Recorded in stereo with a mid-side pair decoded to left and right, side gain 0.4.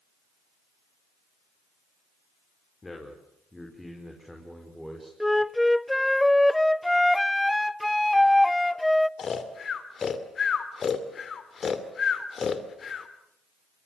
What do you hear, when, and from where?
2.8 s a man speaking: 20° left, 4.5 m; by 5.1 s 5° right, 5 m
5.2 s a flute: 10° left, 0.7 m
9.2 s snoring: 50° left, 2.5 m